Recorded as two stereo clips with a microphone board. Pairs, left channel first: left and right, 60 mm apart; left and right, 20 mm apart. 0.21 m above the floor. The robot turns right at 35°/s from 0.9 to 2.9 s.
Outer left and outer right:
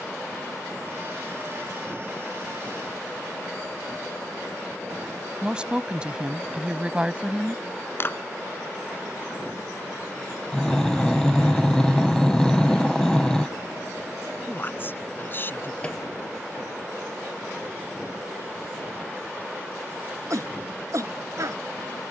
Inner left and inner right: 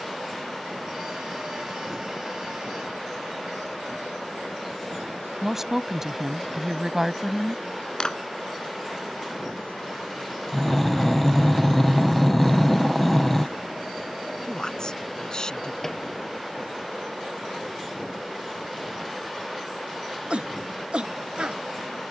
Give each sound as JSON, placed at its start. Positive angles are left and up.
{"t": 5.4, "sound": "a woman speaking", "side_deg": -15}
{"t": 8.0, "sound": "a clap", "side_deg": 40}
{"t": 10.5, "sound": "breathing", "side_deg": 10}
{"t": 14.5, "sound": "a man speaking", "side_deg": 35}
{"t": 15.8, "sound": "a microwave", "side_deg": 20}
{"t": 20.3, "sound": "a shout", "side_deg": -60}